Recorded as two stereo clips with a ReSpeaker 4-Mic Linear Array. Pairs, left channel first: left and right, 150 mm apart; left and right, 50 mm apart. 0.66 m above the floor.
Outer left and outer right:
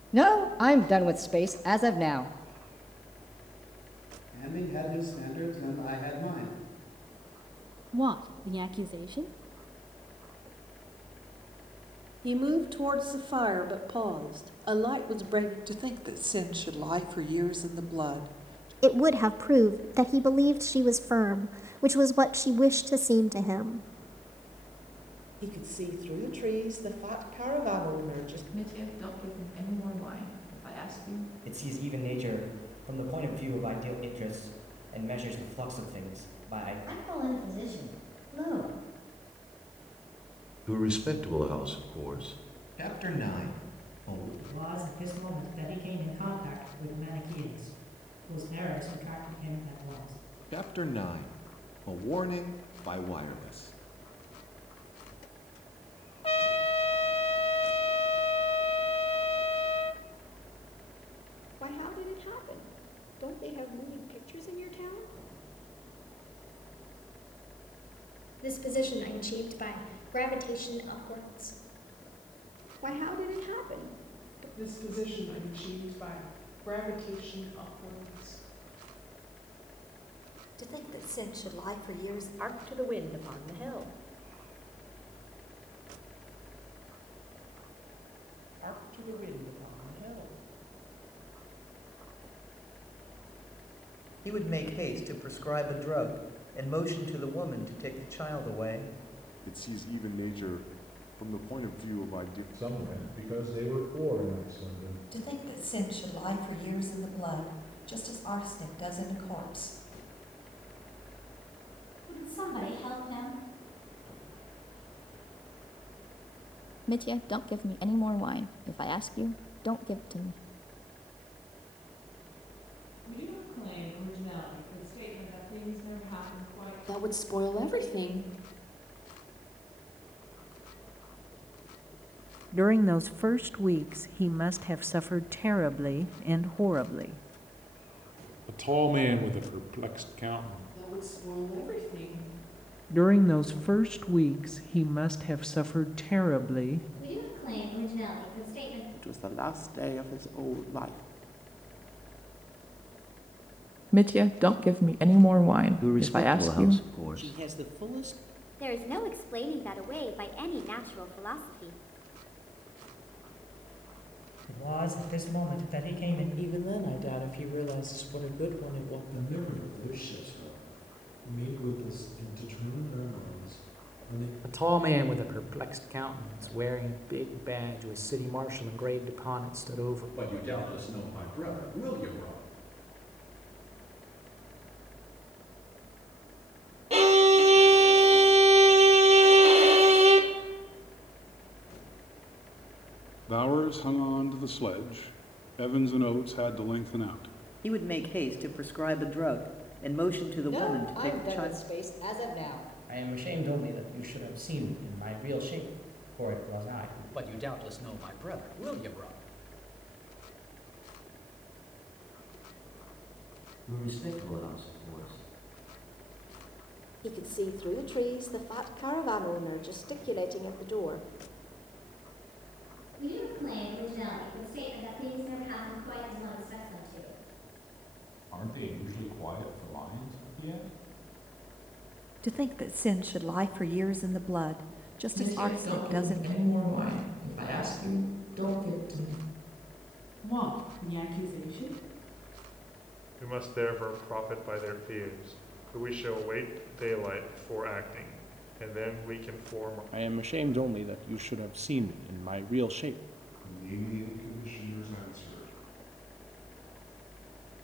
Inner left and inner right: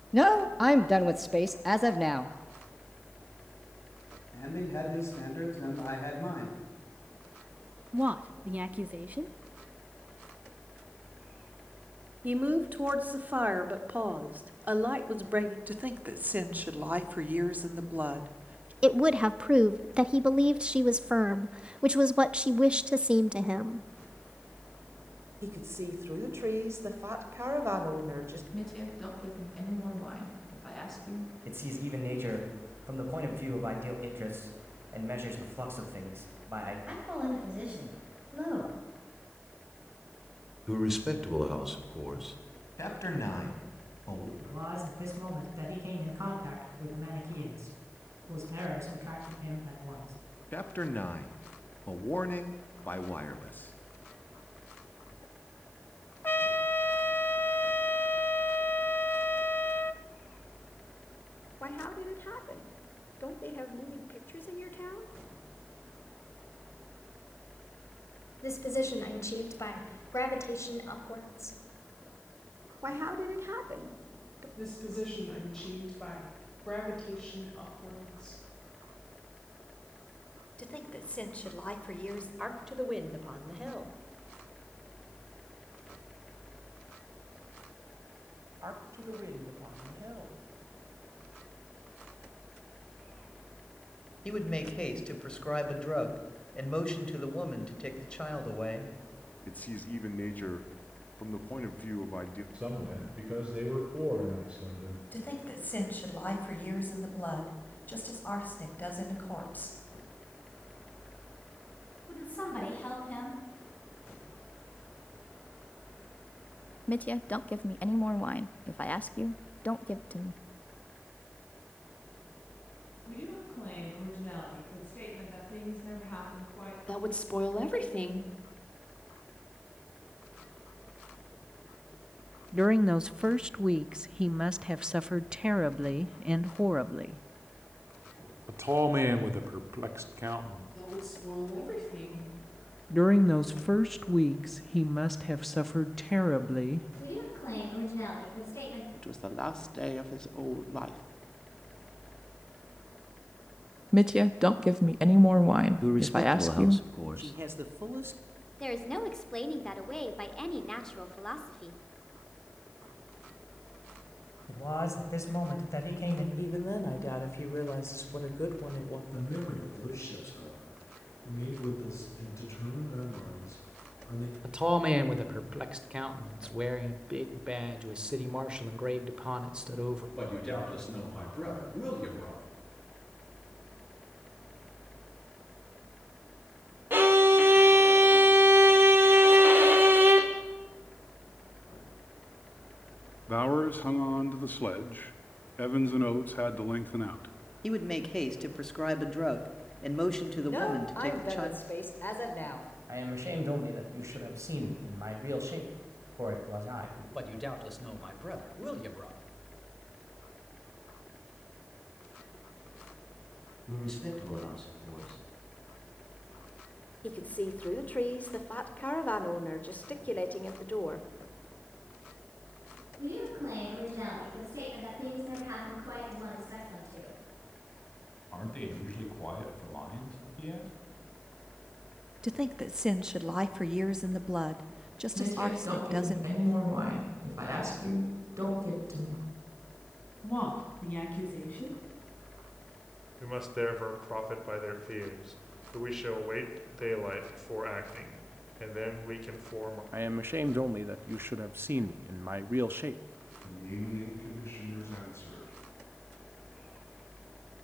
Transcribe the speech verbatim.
No, I'm done with space as of now. Andy had his standards and I had mine. What? The accusation? He moved towards the fire but paused. A light was breaking. To think that sin should lie for years in the blood. It would have proved that he believed she was firm, which was what she wished to seem to him. He could see through the trees the fat Caravano emerges. Mitya, don't give him any more wine, if I ask you. It sees even nature from the point of view of ideal interests and measures the flux of things by... I call Inquisition. No. To a respectable house, of course. Chapter nine. Old. Laws at this moment that he came in contact with the Manichaeans, whose merits attracted him at once. Chapter nine. A warning by wireless. Why, how do you happen? Don't they have moving pictures in your town? This position I achieved by gravitation upwards. Why, how did it happen? This position I achieved by gravitation upwards. To think that sin should lie for years arc to the wind upon the hill. Arc to the wind upon the hill. He would make haste to prescribe a drug and motion to the woman to take the child away. It sees even nature from the point of view of ideal. Some went because they were poor enough. To think that sin should lie for years in the blood, just as arsenic does in a corpse. Would somebody help him? Mitya, don't give me any more wine. If I ask you, don't give it to me. We don't claim originality for the statement that things never happen quite. That would spoil everything. During those first weeks, he must have suffered terribly and horribly. A tall man with a perplexed countenance. That would spoil everything. During those first weeks, he must have suffered terribly. We don't claim originality for the statement. It was the last day of his old life. Mitya, don't give me any more wine. If I ask you, of course. He has the fullest. There is no explaining that away by any natural philosophy. It was at this moment that he came in. Even then, I doubt if he realizes what a good one it was. The memory of Lushevka, made with us into determined memories. A tall man with a perplexed countenance, wearing a big badge with city marshal engraved upon it, stood over. But you doubtless know my brother, William Robb. Bowers hung on to the sledge. Evans and Oates had to lengthen out. He would make haste to prescribe a drug and motion to the no, woman to take I'm the child. Space as of now. I am ashamed only that you should have seen me in my real shape, for it was I. But you doubtless know my brother, William Robb. A respectable house, of course. He could see through the trees the fat caravan owner gesticulating at the door. We do claim originality for the statement that things never happen quite as one expects them to. Aren't they usually quiet for lions? He asked. To think that sin should lie for years in the blood, just as arsenic doesn't. Any more wine? If I ask you, don't give it to me. What? The accusation? We must therefore profit by their fears, but we shall await daylight before acting. And then we can form. I am ashamed only that you should have seen me in my real shape.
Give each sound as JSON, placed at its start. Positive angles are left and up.
{"t": 0.1, "sound": "a woman speaking", "side_deg": 0, "distance_m": 0.8}
{"t": 4.3, "sound": "a man speaking", "side_deg": 65, "distance_m": 5.5}
{"t": 7.9, "sound": "a woman speaking", "side_deg": -30, "distance_m": 0.8}
{"t": 12.2, "sound": "a woman speaking", "side_deg": -35, "distance_m": 1.7}
{"t": 15.7, "sound": "a woman speaking", "side_deg": -35, "distance_m": 1.4}
{"t": 18.8, "sound": "a woman speaking", "side_deg": -20, "distance_m": 0.7}
{"t": 25.4, "sound": "a woman speaking", "side_deg": -60, "distance_m": 2.5}
{"t": 28.5, "sound": "a woman speaking", "side_deg": 5, "distance_m": 8.5}
{"t": 31.4, "sound": "a man speaking", "side_deg": -50, "distance_m": 4.0}
{"t": 36.9, "sound": "a woman speaking", "side_deg": -20, "distance_m": 4.0}
{"t": 40.7, "sound": "a man speaking", "side_deg": -5, "distance_m": 2.5}
{"t": 42.8, "sound": "a man speaking", "side_deg": 80, "distance_m": 4.0}
{"t": 44.4, "sound": "a man speaking", "side_deg": -70, "distance_m": 7.0}
{"t": 50.5, "sound": "a man speaking", "side_deg": 40, "distance_m": 1.2}
{"t": 56.2, "sound": "a trumpet", "side_deg": 40, "distance_m": 0.6}
{"t": 61.6, "sound": "a woman speaking", "side_deg": 45, "distance_m": 2.0}
{"t": 68.4, "sound": "a woman speaking", "side_deg": 75, "distance_m": 3.0}
{"t": 72.8, "sound": "a woman speaking", "side_deg": -60, "distance_m": 2.5}
{"t": 74.6, "sound": "a woman speaking", "side_deg": 10, "distance_m": 4.0}
{"t": 80.6, "sound": "a woman speaking", "side_deg": 25, "distance_m": 2.5}
{"t": 82.4, "sound": "a woman speaking", "side_deg": -10, "distance_m": 2.5}
{"t": 88.6, "sound": "a woman speaking", "side_deg": -80, "distance_m": 3.0}
{"t": 94.2, "sound": "a man speaking", "side_deg": 20, "distance_m": 3.0}
{"t": 99.4, "sound": "a man speaking", "side_deg": 35, "distance_m": 1.5}
{"t": 102.5, "sound": "a man speaking", "side_deg": -25, "distance_m": 3.0}
{"t": 105.1, "sound": "a woman speaking", "side_deg": 35, "distance_m": 4.5}
{"t": 112.1, "sound": "a woman speaking", "side_deg": 30, "distance_m": 6.5}
{"t": 116.9, "sound": "a woman speaking", "side_deg": 35, "distance_m": 0.6}
{"t": 123.1, "sound": "a woman speaking", "side_deg": 35, "distance_m": 5.0}
{"t": 126.9, "sound": "a woman speaking", "side_deg": 25, "distance_m": 2.0}
{"t": 132.5, "sound": "a woman speaking", "side_deg": -15, "distance_m": 0.6}
{"t": 138.5, "sound": "a man speaking", "side_deg": -60, "distance_m": 1.8}
{"t": 140.8, "sound": "a woman speaking", "side_deg": 0, "distance_m": 9.0}
{"t": 142.9, "sound": "a woman speaking", "side_deg": 5, "distance_m": 0.7}
{"t": 147.0, "sound": "a woman speaking", "side_deg": 65, "distance_m": 8.5}
{"t": 148.9, "sound": "a woman speaking", "side_deg": 15, "distance_m": 1.4}
{"t": 153.9, "sound": "a woman speaking", "side_deg": -10, "distance_m": 0.7}
{"t": 155.8, "sound": "a man speaking", "side_deg": 5, "distance_m": 0.9}
{"t": 157.2, "sound": "a man speaking", "side_deg": -50, "distance_m": 1.6}
{"t": 158.6, "sound": "a woman speaking", "side_deg": 15, "distance_m": 2.0}
{"t": 164.5, "sound": "a man speaking", "side_deg": 80, "distance_m": 3.5}
{"t": 166.4, "sound": "a woman speaking", "side_deg": 65, "distance_m": 2.5}
{"t": 169.1, "sound": "a man speaking", "side_deg": 80, "distance_m": 8.0}
{"t": 174.4, "sound": "a man speaking", "side_deg": -20, "distance_m": 1.8}
{"t": 180.2, "sound": "a man speaking", "side_deg": 15, "distance_m": 9.5}
{"t": 186.9, "sound": "a violin", "side_deg": -45, "distance_m": 2.0}
{"t": 193.3, "sound": "a man speaking", "side_deg": 40, "distance_m": 1.2}
{"t": 197.6, "sound": "a man speaking", "side_deg": 10, "distance_m": 1.4}
{"t": 200.5, "sound": "a woman speaking", "side_deg": 40, "distance_m": 2.5}
{"t": 202.9, "sound": "a man speaking", "side_deg": -75, "distance_m": 3.5}
{"t": 207.1, "sound": "a man speaking", "side_deg": 0, "distance_m": 2.5}
{"t": 213.7, "sound": "a man speaking", "side_deg": 10, "distance_m": 5.0}
{"t": 217.0, "sound": "a woman speaking", "side_deg": 30, "distance_m": 2.0}
{"t": 223.0, "sound": "a woman speaking", "side_deg": -75, "distance_m": 8.5}
{"t": 228.3, "sound": "a man speaking", "side_deg": 25, "distance_m": 4.5}
{"t": 232.2, "sound": "a woman speaking", "side_deg": -10, "distance_m": 0.7}
{"t": 235.2, "sound": "a woman speaking", "side_deg": -80, "distance_m": 9.0}
{"t": 240.2, "sound": "a woman speaking", "side_deg": 35, "distance_m": 6.5}
{"t": 243.2, "sound": "a man speaking", "side_deg": -10, "distance_m": 2.5}
{"t": 249.9, "sound": "a man speaking", "side_deg": -50, "distance_m": 0.9}
{"t": 253.4, "sound": "a man speaking", "side_deg": 60, "distance_m": 4.0}